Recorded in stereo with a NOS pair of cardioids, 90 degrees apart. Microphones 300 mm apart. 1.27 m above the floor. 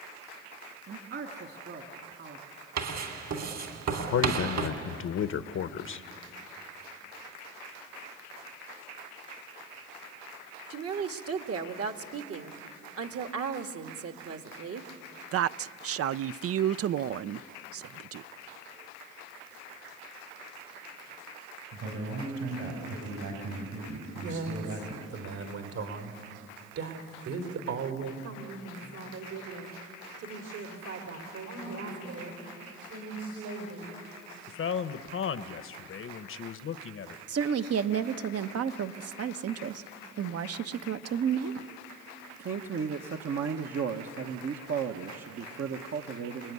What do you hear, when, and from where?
0.9 s a man speaking: 40° right, 2 m
2.8 s writing: 70° right, 3 m
4.1 s a man speaking: 55° left, 1.0 m
10.7 s a woman speaking: 50° right, 1.7 m
15.3 s a woman speaking: 50° right, 0.5 m
21.7 s a man speaking: 65° right, 6 m
24.2 s a man speaking: 70° right, 4 m
28.2 s a woman speaking: 60° right, 2.5 m
31.4 s a woman speaking: 70° right, 5.5 m
34.5 s a man speaking: 45° left, 1.0 m
37.3 s a woman speaking: 55° right, 1.1 m
42.4 s a man speaking: 50° right, 1.2 m